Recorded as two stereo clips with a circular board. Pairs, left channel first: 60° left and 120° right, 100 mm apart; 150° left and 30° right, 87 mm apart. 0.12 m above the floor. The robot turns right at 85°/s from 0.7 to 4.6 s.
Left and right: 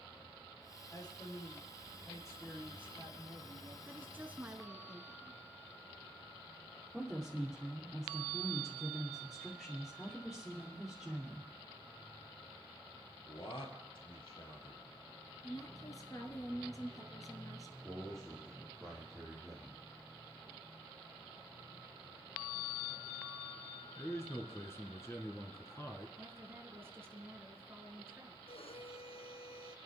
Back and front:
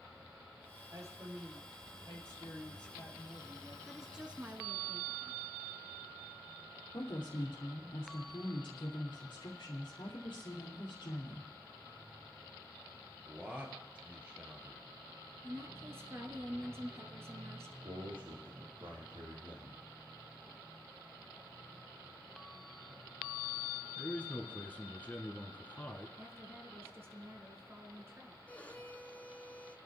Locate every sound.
0.9 s a man speaking: 5° left, 4 m; by 3.8 s 115° right, 4 m
3.9 s a woman speaking: 120° right, 1.1 m; by 5.4 s 55° right, 1.1 m
6.9 s a woman speaking: 145° left, 2.5 m
13.3 s a man speaking: 40° left, 2.5 m
15.4 s a woman speaking: 20° left, 1.6 m
17.8 s a man speaking: 25° right, 6 m
24.0 s a man speaking: 95° left, 1.8 m
26.2 s a woman speaking: 70° right, 2.0 m
28.5 s a violin: 80° left, 1.1 m